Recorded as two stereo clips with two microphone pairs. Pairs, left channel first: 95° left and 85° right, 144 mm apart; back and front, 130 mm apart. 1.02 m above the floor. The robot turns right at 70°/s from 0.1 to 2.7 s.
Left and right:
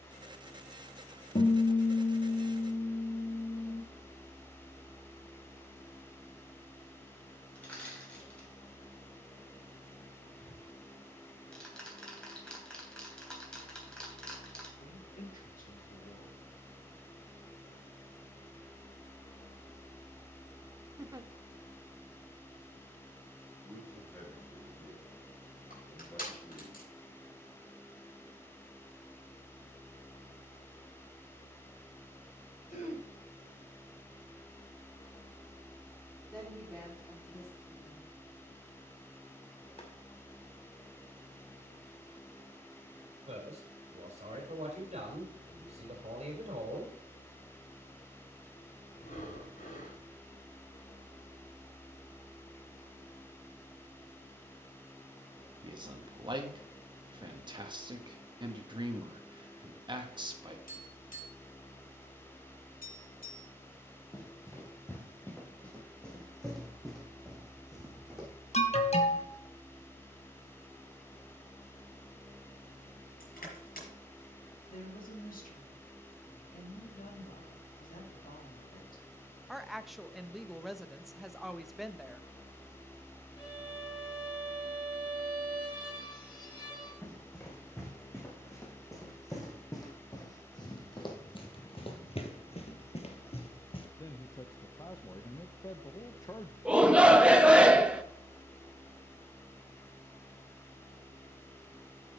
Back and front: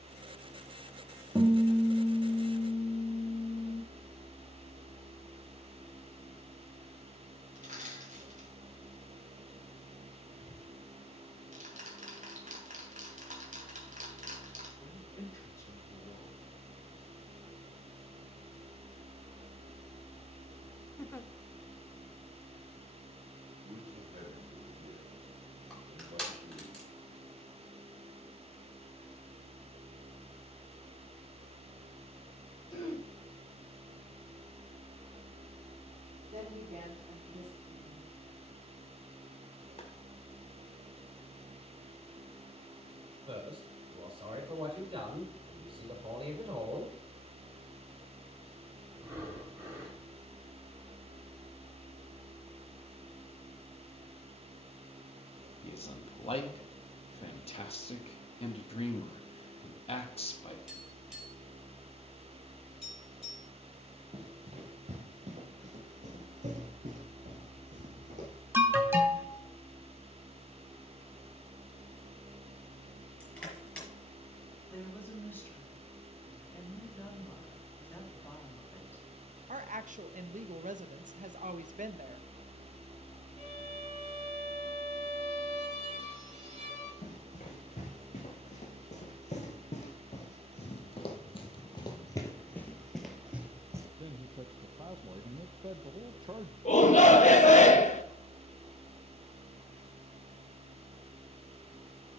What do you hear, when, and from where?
1.4 s a guitar: 65° left, 2 m; by 3.8 s 160° left, 2 m
7.5 s crushing: 15° left, 3.5 m
10.4 s ticking: 10° left, 3 m
14.8 s a man speaking: 115° left, 2.5 m
21.0 s a giggle: 130° right, 0.6 m
23.6 s a man speaking: 20° left, 4.5 m
25.7 s crushing: 95° left, 6 m
32.7 s throat clearing: 125° left, 4.5 m
36.3 s a woman speaking: 10° left, 2.5 m
39.8 s boiling: 140° left, 1.8 m
43.3 s a man speaking: 45° right, 3 m
48.9 s breathing: 70° left, 3 m
55.6 s a man speaking: 140° right, 1.4 m
60.7 s tapping: 85° left, 6 m
64.1 s running footsteps: 35° left, 2.0 m; by 68.3 s straight ahead, 4 m
68.5 s an alarm: 70° left, 1.2 m
73.2 s crushing: 100° left, 6 m
74.7 s a woman speaking: 110° left, 2.5 m
79.5 s a woman speaking: 5° left, 0.6 m
83.4 s a violin: 35° left, 4.5 m
87.0 s running footsteps: 165° left, 4.5 m; by 93.9 s 60° left, 1.5 m
94.0 s a man speaking: 40° left, 0.5 m
96.7 s a shout: 165° right, 0.9 m